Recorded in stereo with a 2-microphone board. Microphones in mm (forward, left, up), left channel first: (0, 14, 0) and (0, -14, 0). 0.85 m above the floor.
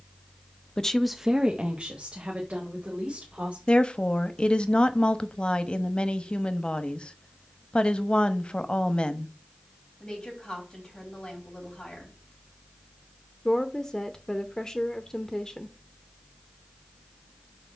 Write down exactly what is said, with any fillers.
But she was very anxious to have it done with the least possible. Therefore it is not multiplied in the many human bodies, but is one for all men. The Major coughed and turned the lamp a little higher. You're beset by the pressure of temptation.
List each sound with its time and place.
0.8 s a woman speaking: 25° left (ahead or behind), 0.6 m; by 3.6 s 45° right (ahead or behind), 3 m
3.7 s a woman speaking: 40° left (ahead or behind), 0.8 m
10.0 s a woman speaking: 25° left (ahead or behind), 4 m
13.4 s a woman speaking: 25° left (ahead or behind), 0.7 m